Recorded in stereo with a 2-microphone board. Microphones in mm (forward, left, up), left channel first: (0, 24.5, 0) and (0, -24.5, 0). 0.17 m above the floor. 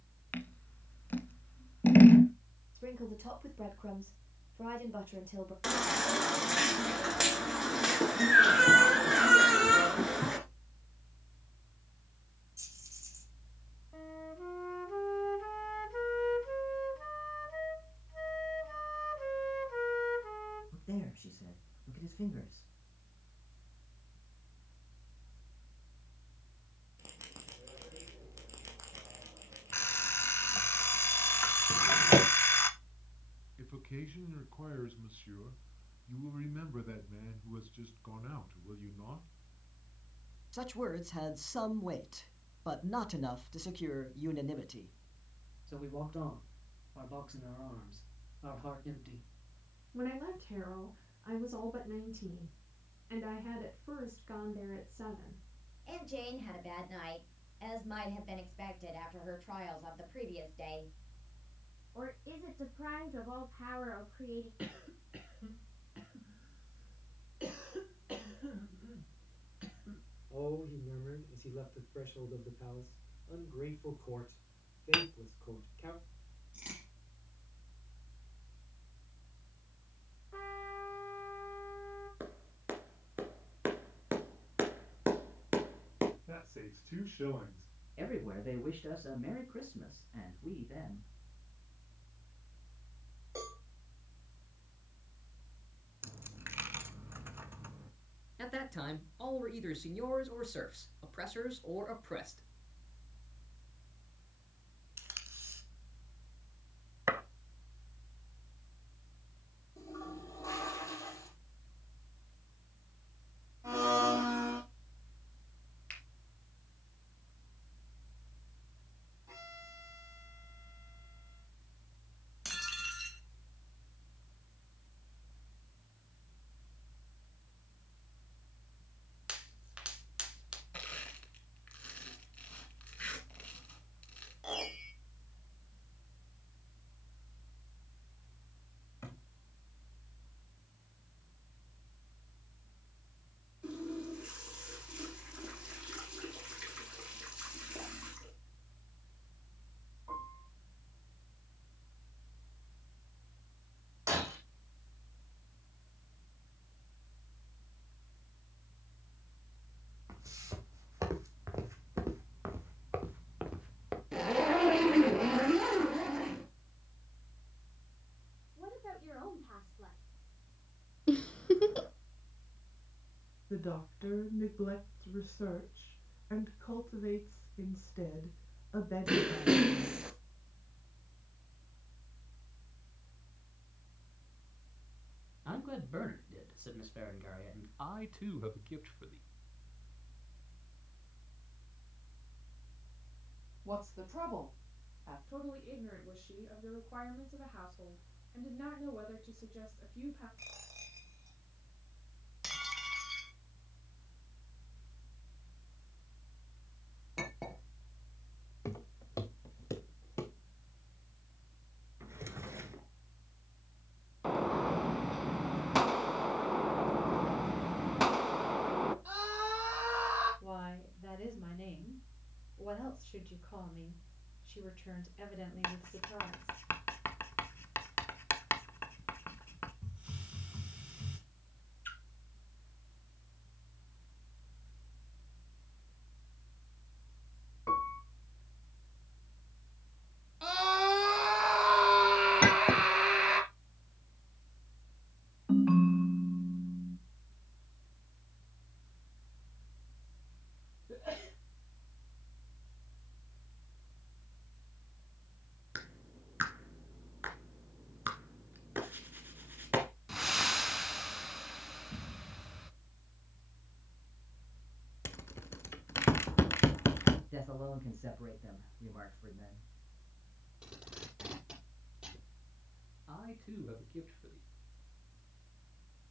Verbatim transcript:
Sprinkle the top with breadcrumbs, fried in butter until brown. Look there, she said. Look at his fingers. If occasion requires, monsieur, you will remember that man who has just gone out, will you not? Such words had some weight, but not enough to secure unanimity. So we walked on, our box in our arms, our heart empty. When I left Harrow, I was all but nineteen, and I had at first gone there at seven. And Jane had a bad night, as might have been expected after her trials of the previous day. Or is it deprived of all power of creating? Oh, he murmured as he left the threshold of the palace. Ungrateful court, faithless court, cow. That saves two shillings. Everywhere they wished us a Merry Christmas, and we them. At that time, all were either seigneurs or serfs, oppressors or oppressed. The doctor neglects research and cultivates instead a bedside. I'm glad Bernard did, said Miss Berengaria, and I too have a gift for thee. What's the trouble? Totally ignorant was she of the requirements of a household, and did not know whether to suggest a few pounds. Why, that is my name. What else should you call me? She returned, evidently with surprise. Death alone can separate them, remarked Ferdinand. I too have a gift for thee.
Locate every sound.
0.3 s scissors: 35° left (ahead or behind), 0.7 m
2.8 s a woman speaking: 40° right (ahead or behind), 3.5 m
5.6 s a baby crying: 10° right (ahead or behind), 1.8 m
12.6 s keys jangling: 75° right (ahead or behind), 3.5 m
13.9 s a flute: 5° left (ahead or behind), 1.4 m
20.7 s a man speaking: 45° left (ahead or behind), 2 m
27.0 s a bell: 65° right (ahead or behind), 1.9 m
29.7 s an alarm clock: 50° left (ahead or behind), 0.6 m
31.7 s a drawer: 60° right (ahead or behind), 1.2 m
33.6 s a man speaking: 30° right (ahead or behind), 1.4 m
40.5 s a man speaking: 5° right (ahead or behind), 1.1 m
45.7 s a man speaking: 25° right (ahead or behind), 5 m
49.9 s a woman speaking: 45° right (ahead or behind), 2 m
55.9 s a woman speaking: 5° right (ahead or behind), 4 m
62.0 s a woman speaking: 60° right (ahead or behind), 5.5 m
64.6 s a cough: 20° right (ahead or behind), 2 m
70.3 s a man speaking: 45° left (ahead or behind), 4.5 m
74.9 s hammering: 15° right (ahead or behind), 1.0 m
76.5 s a crack: 30° right (ahead or behind), 4.5 m
80.3 s a trumpet: 35° left (ahead or behind), 2.5 m
82.2 s a clap: 40° right (ahead or behind), 2.5 m
86.3 s a man speaking: 55° right (ahead or behind), 5 m
88.0 s a man speaking: 30° right (ahead or behind), 3.5 m
93.3 s a cowbell: 65° right (ahead or behind), 5.5 m
96.0 s a dropped coin: 45° right (ahead or behind), 0.8 m
98.4 s a man speaking: 5° right (ahead or behind), 2.5 m
105.0 s tape being pulled: 50° right (ahead or behind), 1.3 m
107.1 s a gunshot: 55° right (ahead or behind), 0.6 m
109.8 s a toilet flushing: 75° left (ahead or behind), 1.7 m
113.6 s a blender: 70° right (ahead or behind), 5 m
115.9 s a finger snap: 25° left (ahead or behind), 3.5 m
119.3 s a violin: 80° right, 4.5 m
122.5 s dishes clattering: 5° right (ahead or behind), 1.3 m
129.3 s a pop: 20° right (ahead or behind), 1.8 m
130.7 s crushing: 25° left (ahead or behind), 1.8 m
134.4 s a piano: 15° right (ahead or behind), 1.6 m
139.0 s a thud: 50° left (ahead or behind), 4.5 m
143.6 s a running tap: 20° right (ahead or behind), 5 m
150.1 s a piano: 65° right (ahead or behind), 6 m
154.1 s breaking glass: 60° right (ahead or behind), 5.5 m
160.1 s footsteps: 85° right, 3 m; by 164.0 s 10° right (ahead or behind), 1.8 m
164.1 s a zipper: 15° right (ahead or behind), 1.8 m
168.6 s a woman speaking: 15° right (ahead or behind), 5 m
171.1 s a giggle: 25° left (ahead or behind), 0.7 m
173.5 s a woman speaking: 50° left (ahead or behind), 2.5 m
179.1 s throat clearing: 20° right (ahead or behind), 0.9 m
185.4 s a man speaking: 30° right (ahead or behind), 1.8 m
187.8 s a man speaking: 25° right (ahead or behind), 1.1 m
193.7 s a woman speaking: 70° right (ahead or behind), 4.5 m
195.3 s a woman speaking: 15° right (ahead or behind), 2.5 m
200.4 s a dropped coin: 70° right (ahead or behind), 1.5 m
202.4 s dishes clattering: 5° right (ahead or behind), 0.9 m
207.2 s a clink: centre (ahead or behind), 3 m
208.7 s footsteps: 60° left (ahead or behind), 1.2 m; by 210.3 s 55° left (ahead or behind), 1.7 m
212.0 s a drawer: 55° right (ahead or behind), 1.0 m
214.2 s a gunshot: 5° right (ahead or behind), 0.6 m
219.1 s a scream: 35° right (ahead or behind), 5 m
220.4 s a woman speaking: 15° left (ahead or behind), 4.5 m
225.6 s writing: 45° left (ahead or behind), 0.7 m
229.8 s a hiss: 25° right (ahead or behind), 2 m
231.8 s a splash: 40° left (ahead or behind), 1.0 m
237.7 s a piano: 70° left (ahead or behind), 1.1 m
240.4 s a scream: 15° right (ahead or behind), 3 m
242.4 s a clink: 25° left (ahead or behind), 0.9 m
245.5 s a ringtone: 15° right (ahead or behind), 0.7 m
250.9 s a sneeze: 35° right (ahead or behind), 4.5 m
255.8 s a clap: 40° right (ahead or behind), 2 m
260.1 s breathing: 5° right (ahead or behind), 0.5 m
265.1 s a rattle: 55° left (ahead or behind), 0.7 m
267.3 s a man speaking: 50° right (ahead or behind), 2 m
270.6 s tape being pulled: 20° right (ahead or behind), 5.5 m
273.1 s a man speaking: 25° right (ahead or behind), 2.5 m